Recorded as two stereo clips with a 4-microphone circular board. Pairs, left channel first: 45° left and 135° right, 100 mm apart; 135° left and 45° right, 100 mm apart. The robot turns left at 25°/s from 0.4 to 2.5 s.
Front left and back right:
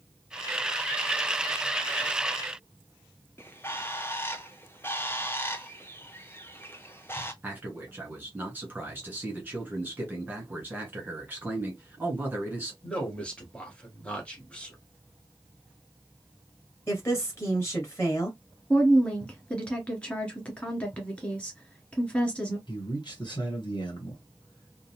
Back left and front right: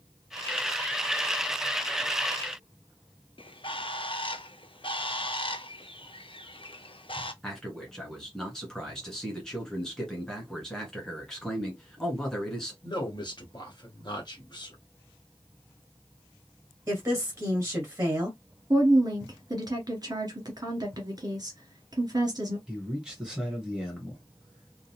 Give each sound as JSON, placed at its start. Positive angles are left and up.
{"t": 3.4, "sound": "a bird", "azimuth_deg": 110, "distance_m": 0.5}
{"t": 7.4, "sound": "a man speaking", "azimuth_deg": -150, "distance_m": 1.4}
{"t": 12.8, "sound": "a man speaking", "azimuth_deg": 120, "distance_m": 1.5}
{"t": 16.9, "sound": "a woman speaking", "azimuth_deg": 0, "distance_m": 1.7}
{"t": 18.7, "sound": "a woman speaking", "azimuth_deg": -30, "distance_m": 1.3}
{"t": 22.7, "sound": "a man speaking", "azimuth_deg": 35, "distance_m": 2.0}